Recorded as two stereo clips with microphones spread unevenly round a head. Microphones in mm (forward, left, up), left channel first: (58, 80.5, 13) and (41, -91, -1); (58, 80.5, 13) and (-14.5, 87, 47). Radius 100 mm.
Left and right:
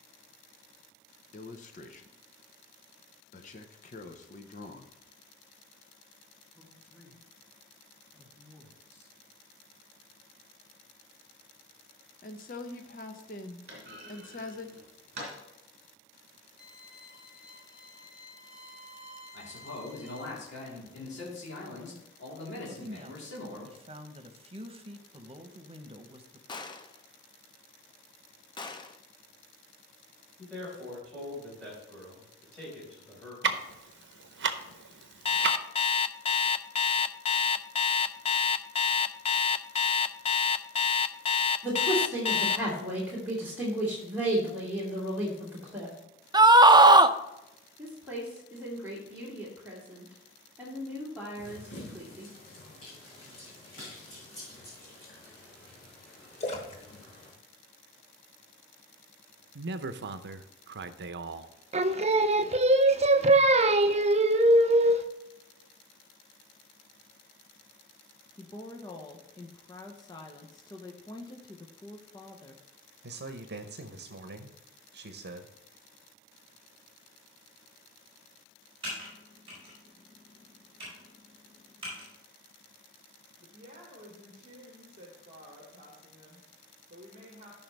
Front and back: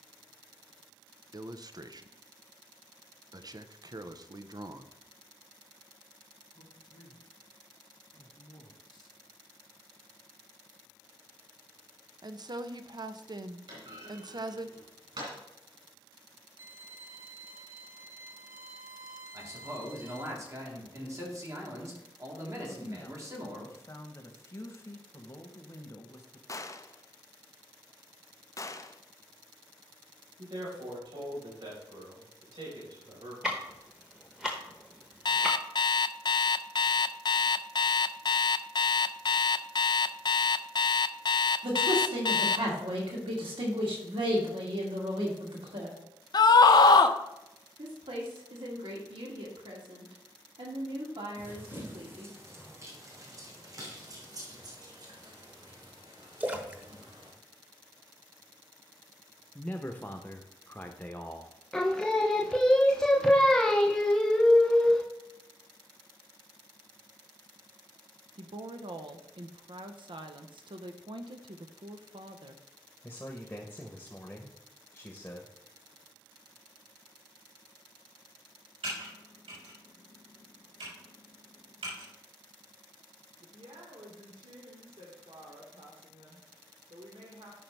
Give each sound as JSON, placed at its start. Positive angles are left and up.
{"t": 1.3, "sound": "a man speaking", "azimuth_deg": 130, "distance_m": 0.8}
{"t": 6.5, "sound": "a man speaking", "azimuth_deg": 10, "distance_m": 3.5}
{"t": 12.2, "sound": "a woman speaking", "azimuth_deg": 140, "distance_m": 0.7}
{"t": 13.7, "sound": "a clunk", "azimuth_deg": -155, "distance_m": 3.0}
{"t": 16.6, "sound": "a violin", "azimuth_deg": 130, "distance_m": 1.8}
{"t": 19.3, "sound": "a man speaking", "azimuth_deg": 120, "distance_m": 3.5}
{"t": 22.7, "sound": "a woman speaking", "azimuth_deg": -45, "distance_m": 1.0}
{"t": 26.5, "sound": "a gunshot", "azimuth_deg": 20, "distance_m": 0.8}
{"t": 30.4, "sound": "a man speaking", "azimuth_deg": 170, "distance_m": 4.5}
{"t": 33.4, "sound": "ticking", "azimuth_deg": -95, "distance_m": 0.7}
{"t": 35.2, "sound": "an alarm clock", "azimuth_deg": 30, "distance_m": 0.5}
{"t": 41.6, "sound": "a man speaking", "azimuth_deg": 180, "distance_m": 2.5}
{"t": 46.3, "sound": "a scream", "azimuth_deg": -30, "distance_m": 0.5}
{"t": 47.8, "sound": "a woman speaking", "azimuth_deg": 180, "distance_m": 2.5}
{"t": 51.4, "sound": "running footsteps", "azimuth_deg": 115, "distance_m": 4.0}
{"t": 56.4, "sound": "a splash", "azimuth_deg": 130, "distance_m": 1.1}
{"t": 59.5, "sound": "a man speaking", "azimuth_deg": -75, "distance_m": 0.6}
{"t": 61.7, "sound": "singing", "azimuth_deg": -60, "distance_m": 0.6}
{"t": 68.4, "sound": "a woman speaking", "azimuth_deg": 155, "distance_m": 0.8}
{"t": 73.0, "sound": "a man speaking", "azimuth_deg": -75, "distance_m": 0.8}
{"t": 78.8, "sound": "typing on a keyboard", "azimuth_deg": -160, "distance_m": 4.5}
{"t": 83.4, "sound": "a woman speaking", "azimuth_deg": -150, "distance_m": 1.6}